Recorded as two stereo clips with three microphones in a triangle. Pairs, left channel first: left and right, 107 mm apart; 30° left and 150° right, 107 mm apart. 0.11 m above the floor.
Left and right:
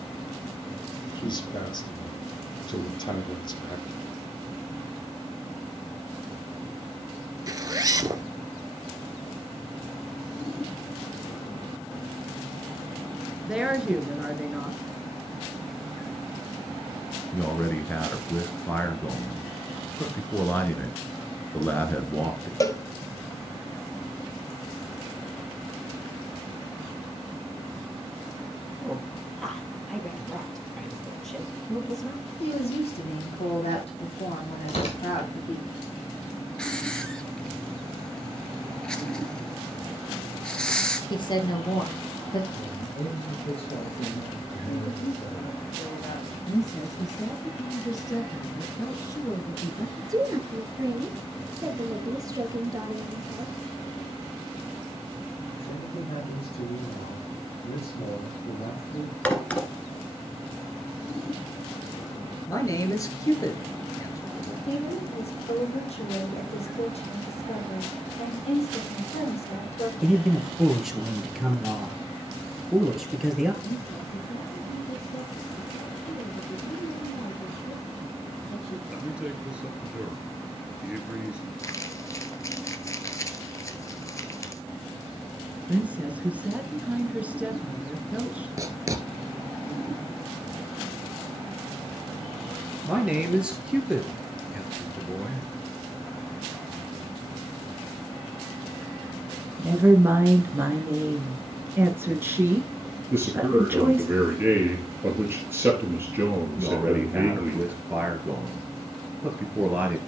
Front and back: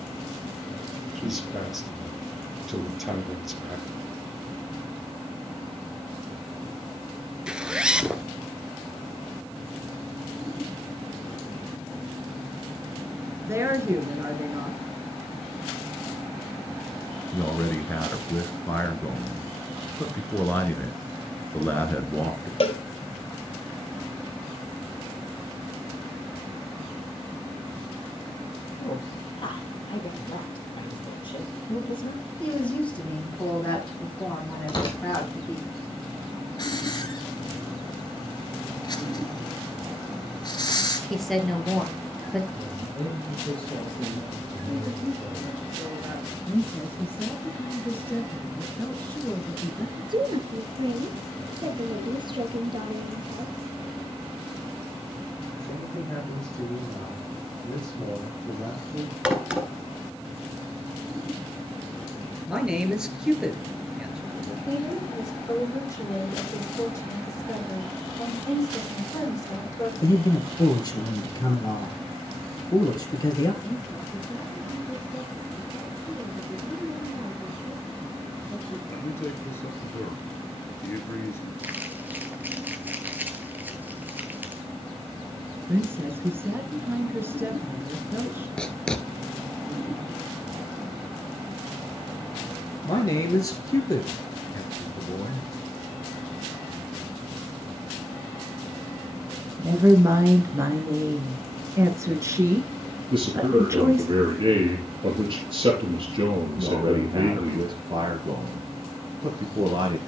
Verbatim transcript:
He's passed to Lieutenant Inspector. They are human, are they not? He already had a brisk fire going, but before lighting it, the lad had walked it. Oh, ah, I guess not. I bullshit. What was it? He was used to being called out to perform when I was proud to be. He said no more, but he says he sat behind his judgment and felt sure that he would do not be afraid, said the lady, stroking Darling's head. If anything happens to me now, Miss Moore will have to... My name is Cupid, answered the lady. Phoebe was overjoyed at this fortunate discovery, and instantly set himself for... It had been a foolish whim to come at all. Foolish because the... Instead, he sat behind his stepmother and felt sure that the unknown light was with him, that she... Let me take this up to Durham. He agrees. Princess, who sat behind her stepmother, felt... My name is Cupid, answered the boy. Never mind my name, answered she. This occurred on the very day of which Septimus Jones already had a brisk fire going, but before lighting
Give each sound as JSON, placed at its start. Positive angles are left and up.
{"t": 1.1, "sound": "a man speaking", "azimuth_deg": 125, "distance_m": 3.0}
{"t": 7.5, "sound": "a zipper", "azimuth_deg": -75, "distance_m": 0.6}
{"t": 13.4, "sound": "a woman speaking", "azimuth_deg": -160, "distance_m": 1.1}
{"t": 17.3, "sound": "a man speaking", "azimuth_deg": 60, "distance_m": 1.3}
{"t": 22.6, "sound": "a cowbell", "azimuth_deg": 35, "distance_m": 0.8}
{"t": 28.8, "sound": "a woman speaking", "azimuth_deg": 5, "distance_m": 3.0}
{"t": 32.4, "sound": "a woman speaking", "azimuth_deg": 110, "distance_m": 5.5}
{"t": 34.7, "sound": "tearing paper", "azimuth_deg": 75, "distance_m": 4.0}
{"t": 36.6, "sound": "a hiss", "azimuth_deg": 10, "distance_m": 1.3}
{"t": 41.1, "sound": "a woman speaking", "azimuth_deg": 120, "distance_m": 1.9}
{"t": 42.5, "sound": "a man speaking", "azimuth_deg": 110, "distance_m": 4.0}
{"t": 44.7, "sound": "a woman speaking", "azimuth_deg": 125, "distance_m": 7.0}
{"t": 46.5, "sound": "a woman speaking", "azimuth_deg": 85, "distance_m": 1.3}
{"t": 50.0, "sound": "a woman speaking", "azimuth_deg": -130, "distance_m": 1.8}
{"t": 55.5, "sound": "a man speaking", "azimuth_deg": 115, "distance_m": 7.0}
{"t": 59.2, "sound": "a crack", "azimuth_deg": 150, "distance_m": 1.6}
{"t": 62.5, "sound": "a man speaking", "azimuth_deg": 130, "distance_m": 2.0}
{"t": 64.7, "sound": "a woman speaking", "azimuth_deg": 90, "distance_m": 5.0}
{"t": 70.0, "sound": "a man speaking", "azimuth_deg": -5, "distance_m": 2.5}
{"t": 73.6, "sound": "a woman speaking", "azimuth_deg": 95, "distance_m": 7.5}
{"t": 78.9, "sound": "a man speaking", "azimuth_deg": -15, "distance_m": 2.0}
{"t": 81.6, "sound": "crumpling", "azimuth_deg": 145, "distance_m": 1.0}
{"t": 85.7, "sound": "a woman speaking", "azimuth_deg": -140, "distance_m": 1.1}
{"t": 88.6, "sound": "writing", "azimuth_deg": -50, "distance_m": 1.0}
{"t": 92.8, "sound": "a man speaking", "azimuth_deg": -10, "distance_m": 1.5}
{"t": 99.6, "sound": "a woman speaking", "azimuth_deg": -135, "distance_m": 1.2}
{"t": 103.1, "sound": "a man speaking", "azimuth_deg": -155, "distance_m": 2.5}
{"t": 106.6, "sound": "a man speaking", "azimuth_deg": -160, "distance_m": 2.0}